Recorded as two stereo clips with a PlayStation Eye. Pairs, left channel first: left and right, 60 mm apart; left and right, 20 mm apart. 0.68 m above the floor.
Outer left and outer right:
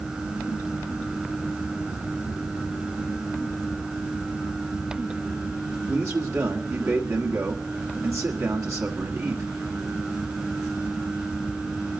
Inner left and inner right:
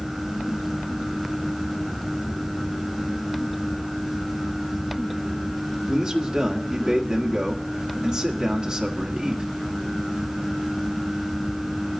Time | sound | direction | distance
5.9 | a man speaking | 50° right (ahead or behind) | 1.6 m